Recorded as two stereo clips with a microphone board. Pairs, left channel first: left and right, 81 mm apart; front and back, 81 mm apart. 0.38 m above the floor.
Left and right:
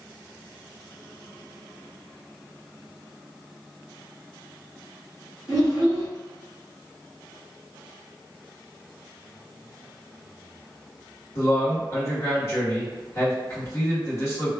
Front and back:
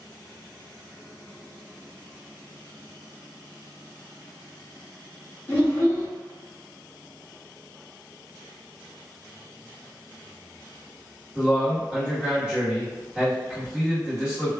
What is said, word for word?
Mhm. The long underground journey had completed the dislo-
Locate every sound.
5.5 s a child speaking: 75° left, 1.2 m
11.3 s a man speaking: 110° left, 1.9 m